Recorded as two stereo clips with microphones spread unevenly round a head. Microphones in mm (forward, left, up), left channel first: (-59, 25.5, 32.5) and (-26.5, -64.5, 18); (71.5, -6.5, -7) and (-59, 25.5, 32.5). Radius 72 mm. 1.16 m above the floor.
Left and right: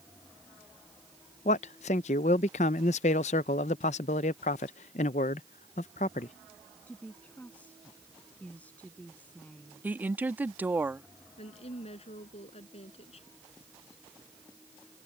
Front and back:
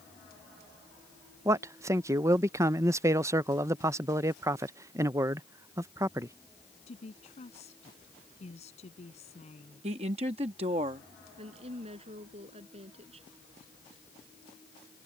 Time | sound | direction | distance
1.4 | a man speaking | 95° left | ?
6.9 | a woman speaking | 30° left | ?
9.8 | a woman speaking | 145° right | ?
11.4 | a woman speaking | 120° left | ?